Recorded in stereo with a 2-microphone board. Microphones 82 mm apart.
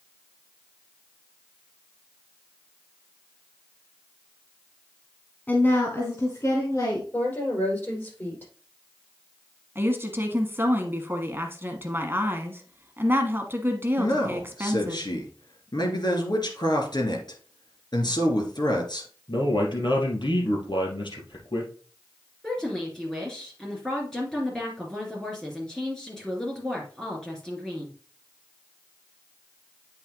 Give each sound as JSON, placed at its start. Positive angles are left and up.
{"t": 5.5, "sound": "a woman speaking", "side_deg": 20, "distance_m": 1.2}
{"t": 7.1, "sound": "a woman speaking", "side_deg": 25, "distance_m": 6.0}
{"t": 9.8, "sound": "a woman speaking", "side_deg": -25, "distance_m": 1.3}
{"t": 14.0, "sound": "a man speaking", "side_deg": 60, "distance_m": 2.5}
{"t": 19.3, "sound": "a man speaking", "side_deg": 70, "distance_m": 3.5}
{"t": 22.4, "sound": "a woman speaking", "side_deg": 5, "distance_m": 2.5}